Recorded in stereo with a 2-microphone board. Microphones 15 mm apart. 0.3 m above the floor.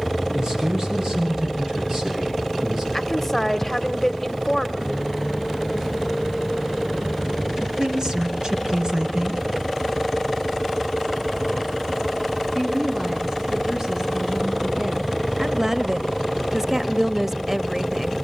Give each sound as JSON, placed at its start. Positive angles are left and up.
{"t": 0.3, "sound": "a man speaking", "side_deg": -45, "distance_m": 8.5}
{"t": 2.9, "sound": "a woman speaking", "side_deg": 20, "distance_m": 1.2}
{"t": 4.8, "sound": "a microwave", "side_deg": -40, "distance_m": 7.0}
{"t": 7.6, "sound": "a woman speaking", "side_deg": -50, "distance_m": 4.0}
{"t": 12.6, "sound": "a woman speaking", "side_deg": -35, "distance_m": 6.5}
{"t": 15.4, "sound": "a woman speaking", "side_deg": -15, "distance_m": 1.0}